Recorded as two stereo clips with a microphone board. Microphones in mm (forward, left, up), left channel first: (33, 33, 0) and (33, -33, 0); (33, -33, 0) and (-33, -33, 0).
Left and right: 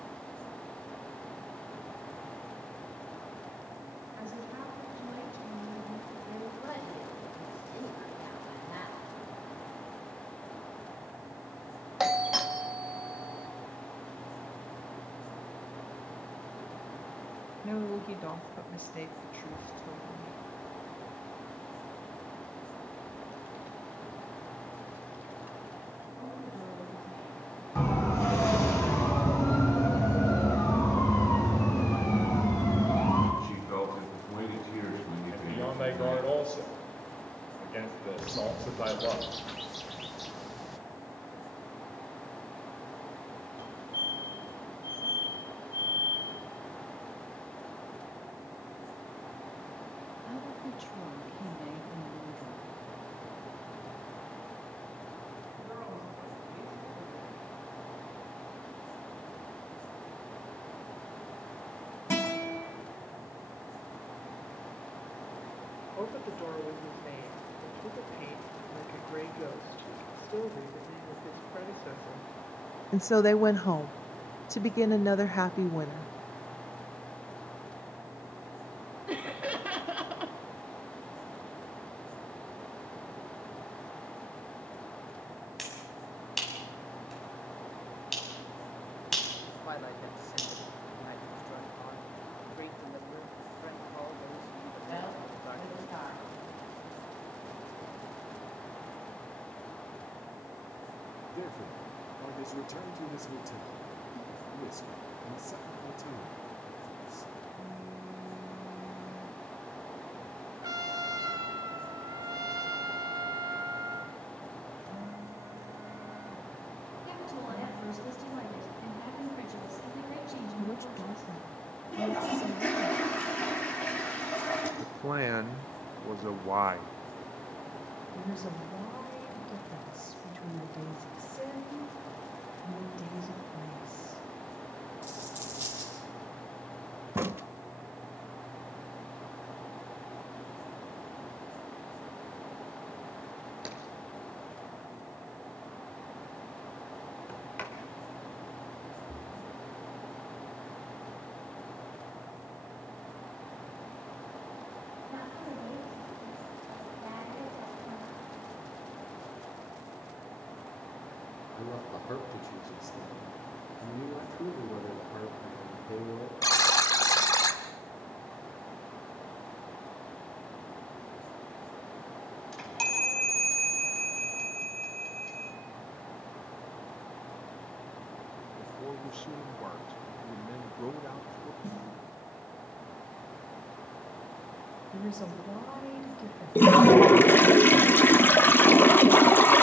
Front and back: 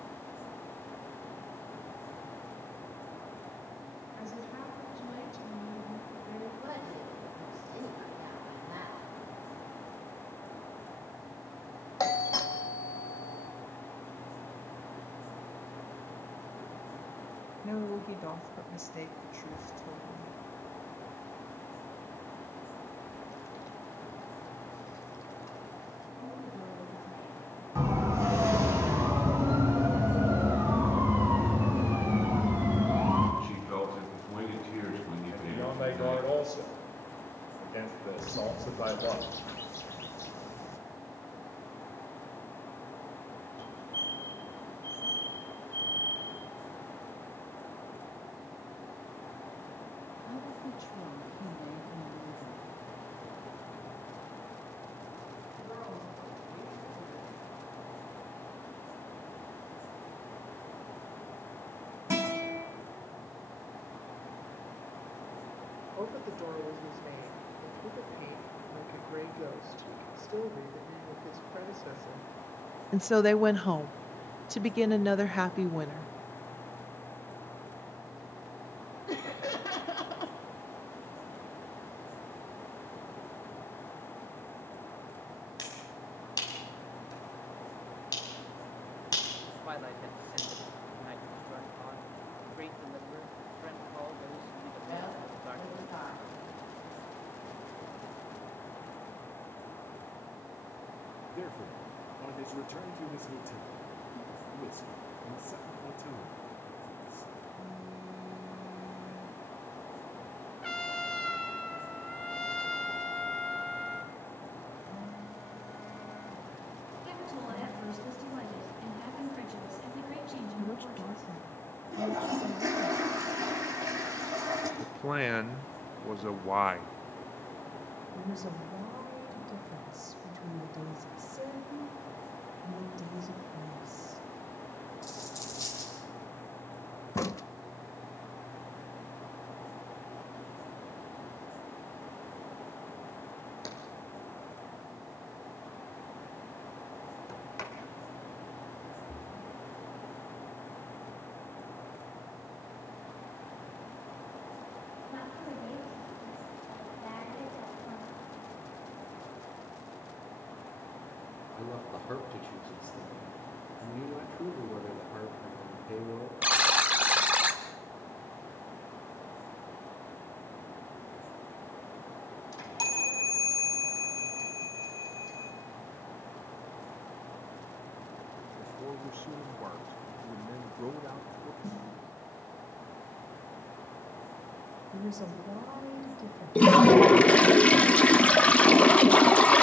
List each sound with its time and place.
4.2 s a woman speaking: 35° right, 9.5 m
6.6 s a woman speaking: 145° left, 5 m
12.0 s a doorbell: 10° right, 2 m
17.6 s a woman speaking: 30° left, 1.2 m
19.3 s a child speaking: 30° right, 3 m
26.2 s a woman speaking: 25° left, 9 m
27.8 s a siren: 135° left, 7.5 m; by 33.3 s 115° left, 8 m
33.4 s a man speaking: 70° left, 8 m
35.3 s a man speaking: 20° left, 4.5 m
38.2 s a bird: 5° right, 1.0 m
43.6 s a fire alarm: 45° right, 3.5 m
50.2 s a woman speaking: straight ahead, 1.4 m
55.6 s a woman speaking: 10° right, 8.5 m
62.1 s a guitar: 135° left, 6.5 m
66.0 s a woman speaking: 150° left, 3 m
72.9 s a woman speaking: 100° left, 0.5 m
79.1 s laughter: 20° right, 1.8 m
85.6 s a finger snap: straight ahead, 6 m
89.7 s a man speaking: 120° left, 1.5 m
94.9 s a woman speaking: 25° left, 7.5 m
101.3 s a man speaking: 55° left, 1.8 m
107.5 s a phone buzzing: 145° left, 8.5 m
110.6 s a trumpet: 75° right, 1.7 m
114.8 s a phone buzzing: 45° right, 4.5 m
117.0 s a woman speaking: 105° left, 9.5 m
120.6 s a woman speaking: 50° left, 0.9 m
121.9 s a toilet flushing: 150° left, 6.5 m
124.8 s a man speaking: 95° right, 0.6 m
128.2 s a woman speaking: 160° left, 3.5 m
135.0 s a dropped coin: 35° right, 7 m
137.2 s a crack: 35° right, 0.7 m
143.7 s tapping: 20° right, 2.5 m
147.3 s a sliding door: 25° left, 3 m
149.1 s a splash: 55° right, 0.9 m
155.1 s a woman speaking: 40° right, 6 m
161.6 s a man speaking: 65° left, 3 m
166.4 s a buzzer: 115° left, 1.3 m
172.5 s a chime: 5° left, 4.5 m
178.6 s a man speaking: 160° left, 0.8 m
181.6 s a snare drum: 35° left, 5.5 m
184.9 s a woman speaking: 160° left, 3.5 m
186.6 s a toilet flushing: 55° left, 0.6 m